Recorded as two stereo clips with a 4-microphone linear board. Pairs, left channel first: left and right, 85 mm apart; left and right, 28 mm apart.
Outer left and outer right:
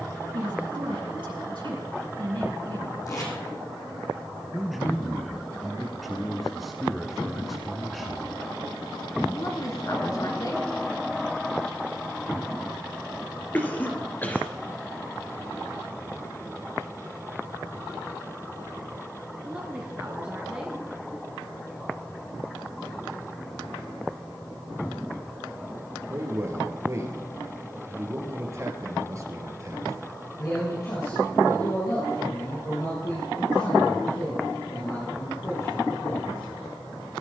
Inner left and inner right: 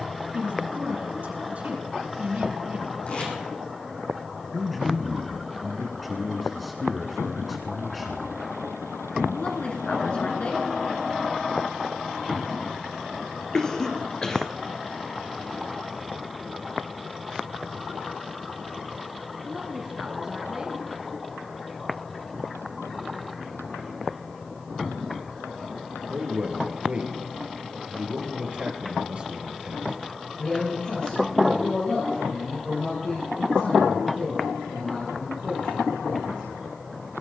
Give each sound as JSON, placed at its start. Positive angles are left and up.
{"t": 0.3, "sound": "a woman speaking", "side_deg": -70, "distance_m": 5.0}
{"t": 3.1, "sound": "tape being pulled", "side_deg": 45, "distance_m": 4.0}
{"t": 4.5, "sound": "a man speaking", "side_deg": 0, "distance_m": 1.5}
{"t": 9.3, "sound": "a woman speaking", "side_deg": 45, "distance_m": 2.0}
{"t": 13.5, "sound": "a cough", "side_deg": 20, "distance_m": 2.5}
{"t": 19.4, "sound": "a woman speaking", "side_deg": -10, "distance_m": 2.0}
{"t": 26.1, "sound": "a man speaking", "side_deg": -35, "distance_m": 2.5}
{"t": 30.4, "sound": "a man speaking", "side_deg": 50, "distance_m": 6.0}